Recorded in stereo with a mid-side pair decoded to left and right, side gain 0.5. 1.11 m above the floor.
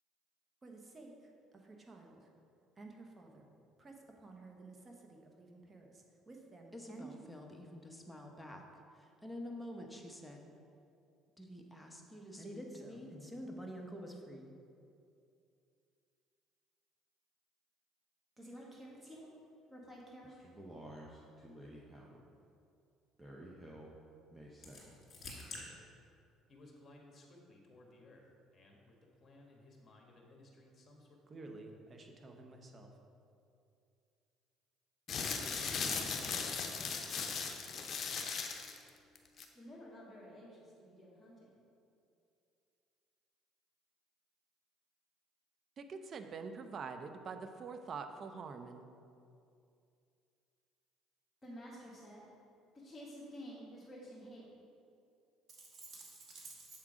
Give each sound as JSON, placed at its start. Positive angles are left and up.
{"t": 0.6, "sound": "a woman speaking", "azimuth_deg": -25, "distance_m": 1.0}
{"t": 6.7, "sound": "a woman speaking", "azimuth_deg": 5, "distance_m": 0.9}
{"t": 12.4, "sound": "a man speaking", "azimuth_deg": -5, "distance_m": 1.0}
{"t": 18.4, "sound": "a woman speaking", "azimuth_deg": -15, "distance_m": 1.8}
{"t": 20.2, "sound": "a man speaking", "azimuth_deg": -15, "distance_m": 0.8}
{"t": 24.6, "sound": "a crack", "azimuth_deg": 45, "distance_m": 2.0}
{"t": 26.5, "sound": "a man speaking", "azimuth_deg": 35, "distance_m": 1.5}
{"t": 31.3, "sound": "a man speaking", "azimuth_deg": -35, "distance_m": 0.9}
{"t": 35.1, "sound": "crumpling", "azimuth_deg": 50, "distance_m": 0.7}
{"t": 39.5, "sound": "a woman speaking", "azimuth_deg": 5, "distance_m": 1.7}
{"t": 45.8, "sound": "a woman speaking", "azimuth_deg": -45, "distance_m": 0.5}
{"t": 51.4, "sound": "a woman speaking", "azimuth_deg": 20, "distance_m": 1.5}
{"t": 55.5, "sound": "keys jangling", "azimuth_deg": -50, "distance_m": 1.2}